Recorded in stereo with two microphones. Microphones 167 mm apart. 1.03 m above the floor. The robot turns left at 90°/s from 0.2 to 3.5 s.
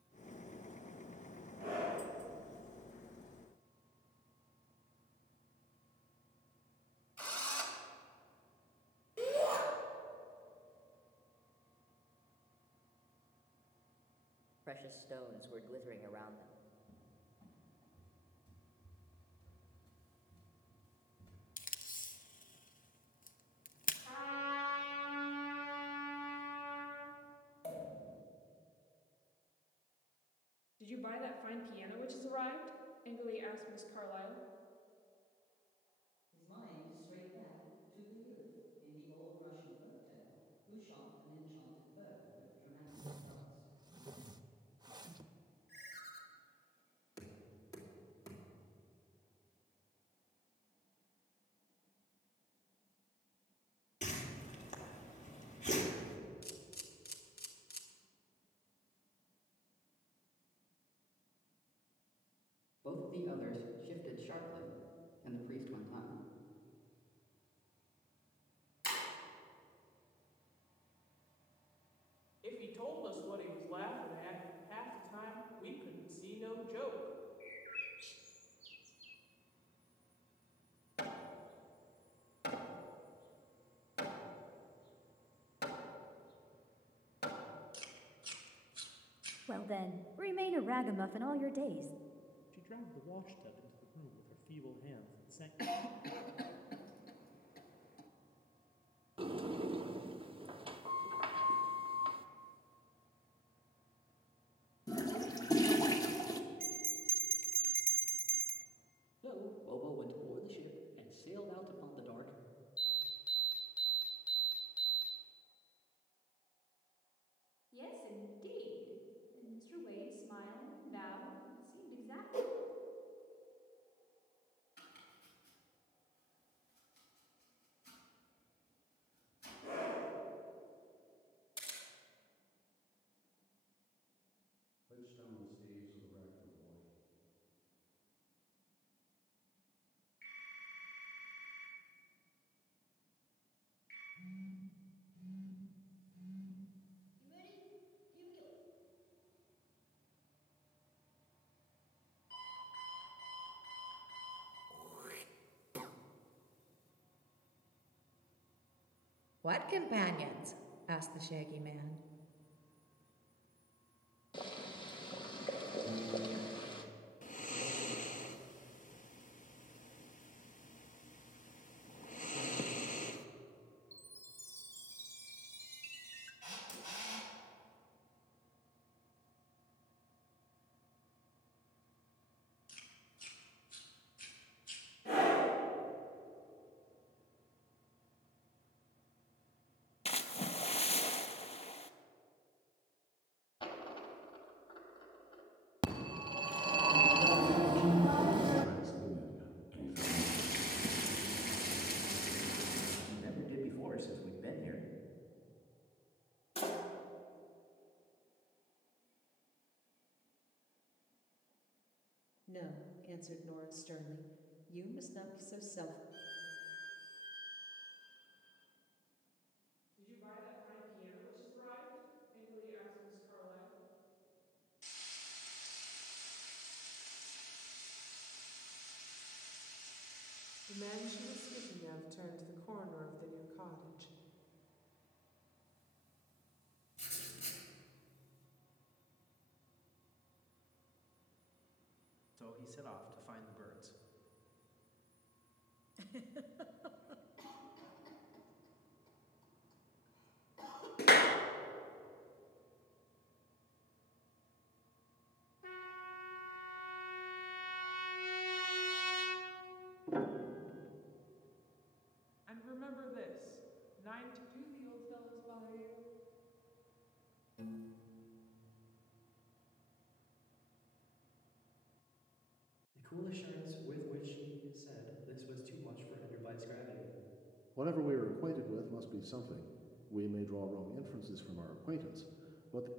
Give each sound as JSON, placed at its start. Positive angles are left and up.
{"t": 1.6, "sound": "a scream", "azimuth_deg": -105, "distance_m": 4.5}
{"t": 7.2, "sound": "a drill", "side_deg": 10, "distance_m": 1.5}
{"t": 9.2, "sound": "a shout", "side_deg": 15, "distance_m": 4.5}
{"t": 14.7, "sound": "a man speaking", "side_deg": -15, "distance_m": 0.8}
{"t": 16.9, "sound": "a cupboard door", "side_deg": 30, "distance_m": 2.5}
{"t": 21.6, "sound": "tape being pulled", "side_deg": 55, "distance_m": 0.6}
{"t": 24.1, "sound": "a trumpet", "side_deg": 45, "distance_m": 5.5}
{"t": 27.6, "sound": "a pop", "side_deg": 40, "distance_m": 2.5}
{"t": 30.8, "sound": "a woman speaking", "side_deg": 50, "distance_m": 1.7}
{"t": 36.3, "sound": "a man speaking", "side_deg": 55, "distance_m": 5.0}
{"t": 42.9, "sound": "a whoosh", "side_deg": -25, "distance_m": 0.6}
{"t": 45.7, "sound": "a ringtone", "side_deg": 70, "distance_m": 1.9}
{"t": 47.2, "sound": "knocking", "side_deg": 20, "distance_m": 2.0}
{"t": 54.0, "sound": "a whoosh", "side_deg": 50, "distance_m": 1.6}
{"t": 56.4, "sound": "a camera shutter", "side_deg": 70, "distance_m": 1.0}
{"t": 62.8, "sound": "a man speaking", "side_deg": 55, "distance_m": 2.5}
{"t": 68.8, "sound": "breaking glass", "side_deg": 65, "distance_m": 4.5}
{"t": 72.4, "sound": "a woman speaking", "side_deg": 30, "distance_m": 3.5}
{"t": 77.4, "sound": "a bird", "side_deg": -45, "distance_m": 1.5}
{"t": 81.0, "sound": "hammering", "side_deg": 80, "distance_m": 1.4}
{"t": 87.7, "sound": "chewing", "side_deg": -30, "distance_m": 1.4}
{"t": 89.5, "sound": "a woman speaking", "side_deg": -15, "distance_m": 0.6}
{"t": 92.5, "sound": "a man speaking", "side_deg": 55, "distance_m": 0.6}
{"t": 95.6, "sound": "a cough", "side_deg": 65, "distance_m": 1.0}
{"t": 99.2, "sound": "a sliding door", "side_deg": -35, "distance_m": 0.6}
{"t": 104.9, "sound": "a toilet flushing", "side_deg": 20, "distance_m": 0.8}
{"t": 106.6, "sound": "a bell", "side_deg": -60, "distance_m": 0.5}
{"t": 109.2, "sound": "a man speaking", "side_deg": 35, "distance_m": 1.6}
{"t": 112.8, "sound": "an alarm", "side_deg": 25, "distance_m": 3.5}
{"t": 117.7, "sound": "a woman speaking", "side_deg": 25, "distance_m": 2.5}
{"t": 122.3, "sound": "a whoosh", "side_deg": 50, "distance_m": 1.4}
{"t": 124.8, "sound": "chopping", "side_deg": 85, "distance_m": 4.0}
{"t": 129.6, "sound": "a scream", "side_deg": 75, "distance_m": 3.5}
{"t": 131.6, "sound": "a camera shutter", "side_deg": 30, "distance_m": 2.5}
{"t": 134.9, "sound": "a man speaking", "side_deg": 25, "distance_m": 3.0}
{"t": 140.2, "sound": "a phone ringing", "side_deg": 85, "distance_m": 5.5}
{"t": 144.2, "sound": "a phone buzzing", "side_deg": 80, "distance_m": 3.0}
{"t": 147.2, "sound": "a child speaking", "side_deg": 65, "distance_m": 4.0}
{"t": 152.3, "sound": "an alarm clock", "side_deg": 70, "distance_m": 4.5}
{"t": 154.7, "sound": "throat clearing", "side_deg": -10, "distance_m": 0.6}
{"t": 159.4, "sound": "a woman speaking", "side_deg": -70, "distance_m": 0.6}
{"t": 164.3, "sound": "boiling", "side_deg": 30, "distance_m": 1.1}
{"t": 165.8, "sound": "a piano", "side_deg": 60, "distance_m": 5.5}
{"t": 167.2, "sound": "snoring", "side_deg": 50, "distance_m": 0.7}
{"t": 173.9, "sound": "a chime", "side_deg": 15, "distance_m": 1.0}
{"t": 176.4, "sound": "a camera shutter", "side_deg": 50, "distance_m": 4.5}
{"t": 182.7, "sound": "chewing", "side_deg": 55, "distance_m": 1.8}
{"t": 185.1, "sound": "a scream", "side_deg": 75, "distance_m": 4.0}
{"t": 190.1, "sound": "a splash", "side_deg": 40, "distance_m": 0.5}
{"t": 193.6, "sound": "a dropped coin", "side_deg": 30, "distance_m": 1.7}
{"t": 195.8, "sound": "a phone ringing", "side_deg": -30, "distance_m": 0.8}
{"t": 197.7, "sound": "a man speaking", "side_deg": 20, "distance_m": 4.5}
{"t": 200.0, "sound": "boiling", "side_deg": 70, "distance_m": 2.5}
{"t": 203.1, "sound": "a man speaking", "side_deg": 15, "distance_m": 2.5}
{"t": 206.6, "sound": "a door slam", "side_deg": 35, "distance_m": 1.5}
{"t": 212.5, "sound": "a woman speaking", "side_deg": 50, "distance_m": 1.3}
{"t": 216.1, "sound": "a violin", "side_deg": 75, "distance_m": 3.5}
{"t": 220.0, "sound": "a woman speaking", "side_deg": 75, "distance_m": 4.5}
{"t": 224.8, "sound": "frying", "side_deg": 50, "distance_m": 2.5}
{"t": 230.7, "sound": "a woman speaking", "side_deg": 20, "distance_m": 1.5}
{"t": 237.0, "sound": "writing", "side_deg": 45, "distance_m": 2.0}
{"t": 242.4, "sound": "a man speaking", "side_deg": 0, "distance_m": 1.4}
{"t": 246.0, "sound": "a giggle", "side_deg": -15, "distance_m": 0.6}
{"t": 247.4, "sound": "a cough", "side_deg": 30, "distance_m": 2.5}
{"t": 251.0, "sound": "a clap", "side_deg": 75, "distance_m": 0.8}
{"t": 255.6, "sound": "a trumpet", "side_deg": 60, "distance_m": 1.3}
{"t": 260.1, "sound": "a piano", "side_deg": -10, "distance_m": 0.7}
{"t": 262.5, "sound": "a woman speaking", "side_deg": 5, "distance_m": 1.6}
{"t": 264.5, "sound": "a woman speaking", "side_deg": 55, "distance_m": 3.5}
{"t": 267.6, "sound": "a piano", "side_deg": 60, "distance_m": 1.5}
{"t": 272.9, "sound": "a man speaking", "side_deg": 55, "distance_m": 2.5}
{"t": 277.8, "sound": "a man speaking", "side_deg": -20, "distance_m": 0.6}